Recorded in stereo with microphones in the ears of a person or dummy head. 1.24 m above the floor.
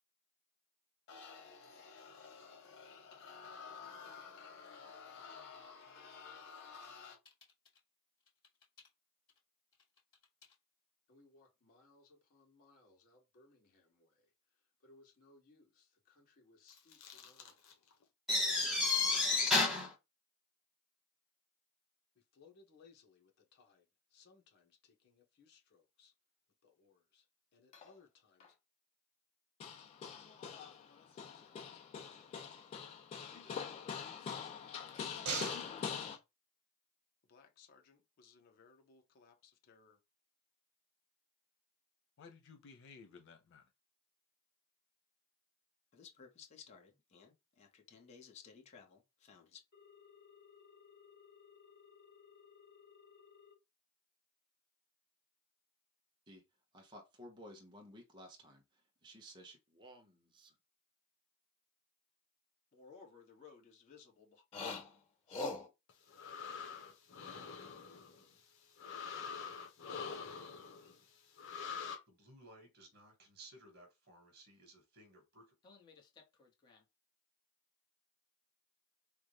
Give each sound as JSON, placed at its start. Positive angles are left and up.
{"t": 1.1, "sound": "a zipper", "side_deg": 70, "distance_m": 1.8}
{"t": 7.2, "sound": "typing on a keyboard", "side_deg": 25, "distance_m": 2.5}
{"t": 11.1, "sound": "a man speaking", "side_deg": 50, "distance_m": 2.0}
{"t": 16.7, "sound": "chewing", "side_deg": 70, "distance_m": 1.2}
{"t": 18.3, "sound": "a door slam", "side_deg": 0, "distance_m": 1.5}
{"t": 22.1, "sound": "a man speaking", "side_deg": 60, "distance_m": 1.3}
{"t": 27.7, "sound": "cutlery clinking", "side_deg": 35, "distance_m": 1.1}
{"t": 29.6, "sound": "hammering", "side_deg": 35, "distance_m": 0.6}
{"t": 35.2, "sound": "a door slam", "side_deg": -65, "distance_m": 1.4}
{"t": 37.2, "sound": "a man speaking", "side_deg": 50, "distance_m": 1.2}
{"t": 42.2, "sound": "a man speaking", "side_deg": 70, "distance_m": 0.9}
{"t": 45.9, "sound": "a man speaking", "side_deg": 35, "distance_m": 1.4}
{"t": 49.7, "sound": "a ringtone", "side_deg": 65, "distance_m": 2.0}
{"t": 56.3, "sound": "a man speaking", "side_deg": -25, "distance_m": 0.7}
{"t": 59.7, "sound": "a man speaking", "side_deg": -25, "distance_m": 1.0}
{"t": 62.7, "sound": "a man speaking", "side_deg": 40, "distance_m": 1.8}
{"t": 64.5, "sound": "a shout", "side_deg": 35, "distance_m": 2.5}
{"t": 65.9, "sound": "breathing", "side_deg": 65, "distance_m": 1.2}
{"t": 72.1, "sound": "a man speaking", "side_deg": -55, "distance_m": 1.4}
{"t": 75.6, "sound": "a man speaking", "side_deg": 25, "distance_m": 1.4}